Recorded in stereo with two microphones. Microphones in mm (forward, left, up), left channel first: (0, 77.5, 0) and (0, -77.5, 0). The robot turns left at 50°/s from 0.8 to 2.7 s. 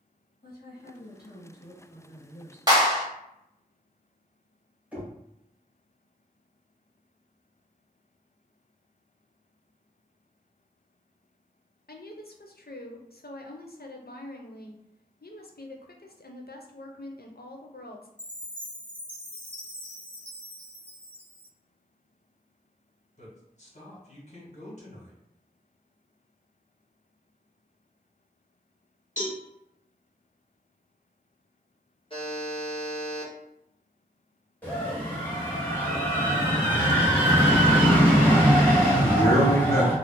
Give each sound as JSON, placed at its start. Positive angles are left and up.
{"t": 0.4, "sound": "a woman speaking", "azimuth_deg": 105, "distance_m": 1.6}
{"t": 2.7, "sound": "a clap", "side_deg": -25, "distance_m": 1.1}
{"t": 4.9, "sound": "knocking", "side_deg": -10, "distance_m": 0.8}
{"t": 11.9, "sound": "a woman speaking", "side_deg": 80, "distance_m": 0.5}
{"t": 18.2, "sound": "a chime", "side_deg": 10, "distance_m": 0.7}
{"t": 23.2, "sound": "a man speaking", "side_deg": 45, "distance_m": 1.3}
{"t": 29.2, "sound": "a cowbell", "side_deg": 50, "distance_m": 1.5}
{"t": 32.1, "sound": "a buzzer", "side_deg": 35, "distance_m": 1.2}
{"t": 34.6, "sound": "a scream", "side_deg": 10, "distance_m": 1.5}
{"t": 39.0, "sound": "a man speaking", "side_deg": 20, "distance_m": 1.4}